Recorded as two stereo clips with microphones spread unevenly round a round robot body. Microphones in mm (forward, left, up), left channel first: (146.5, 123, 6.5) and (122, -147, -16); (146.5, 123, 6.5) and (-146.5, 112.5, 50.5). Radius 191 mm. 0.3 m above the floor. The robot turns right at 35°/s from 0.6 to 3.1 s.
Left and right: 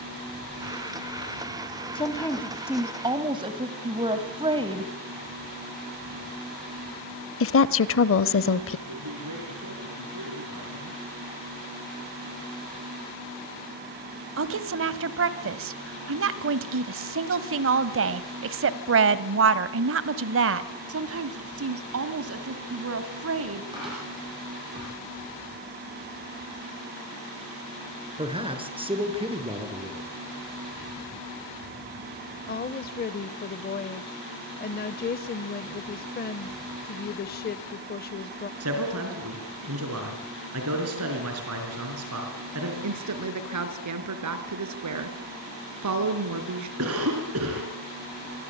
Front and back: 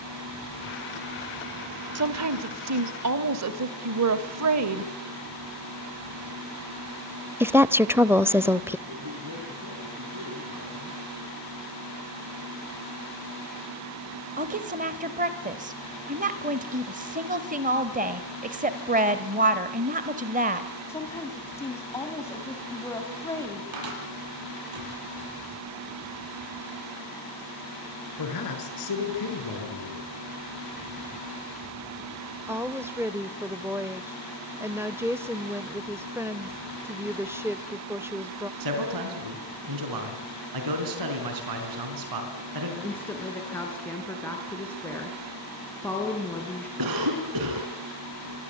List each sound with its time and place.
1.9 s a woman speaking: 160° left, 1.7 m; by 4.9 s 160° right, 1.7 m
7.4 s a woman speaking: 90° left, 1.0 m
8.9 s a man speaking: 130° right, 5 m
14.4 s a woman speaking: 110° right, 1.3 m
20.9 s a woman speaking: 75° right, 2 m
23.7 s a cupboard door: 175° right, 8.5 m
28.2 s a man speaking: 25° right, 5 m
32.5 s a woman speaking: 90° left, 1.1 m
38.6 s a man speaking: 145° right, 5 m
42.8 s a woman speaking: 80° right, 4 m
46.8 s a cough: 145° right, 4 m